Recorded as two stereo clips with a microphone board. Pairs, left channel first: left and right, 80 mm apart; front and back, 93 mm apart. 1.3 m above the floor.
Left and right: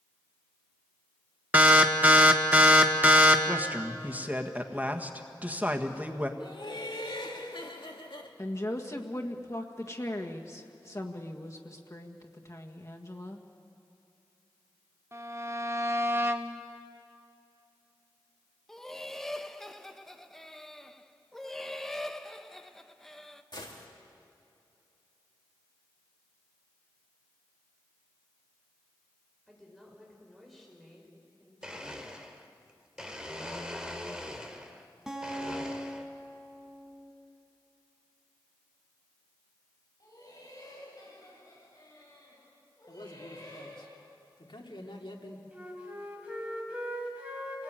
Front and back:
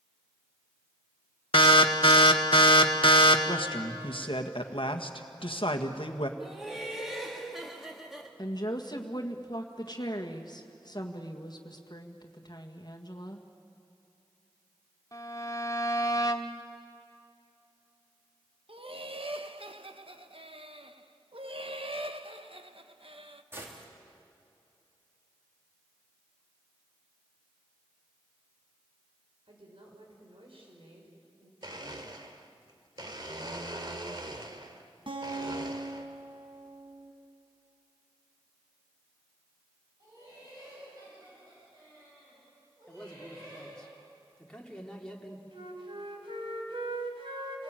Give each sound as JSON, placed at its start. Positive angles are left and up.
{"t": 1.5, "sound": "an alarm", "azimuth_deg": -20, "distance_m": 1.5}
{"t": 3.5, "sound": "a man speaking", "azimuth_deg": -20, "distance_m": 1.6}
{"t": 6.4, "sound": "laughter", "azimuth_deg": 90, "distance_m": 3.0}
{"t": 8.4, "sound": "a woman speaking", "azimuth_deg": 40, "distance_m": 1.8}
{"t": 15.1, "sound": "a violin", "azimuth_deg": -45, "distance_m": 1.2}
{"t": 18.7, "sound": "laughter", "azimuth_deg": 175, "distance_m": 1.3}
{"t": 23.5, "sound": "a gunshot", "azimuth_deg": 115, "distance_m": 3.0}
{"t": 29.5, "sound": "a woman speaking", "azimuth_deg": 180, "distance_m": 6.0}
{"t": 31.6, "sound": "a blender", "azimuth_deg": -165, "distance_m": 1.4}
{"t": 35.1, "sound": "a guitar", "azimuth_deg": -170, "distance_m": 3.0}
{"t": 40.0, "sound": "laughter", "azimuth_deg": 130, "distance_m": 8.5}
{"t": 42.9, "sound": "a man speaking", "azimuth_deg": 80, "distance_m": 3.0}
{"t": 45.5, "sound": "a flute", "azimuth_deg": -160, "distance_m": 3.0}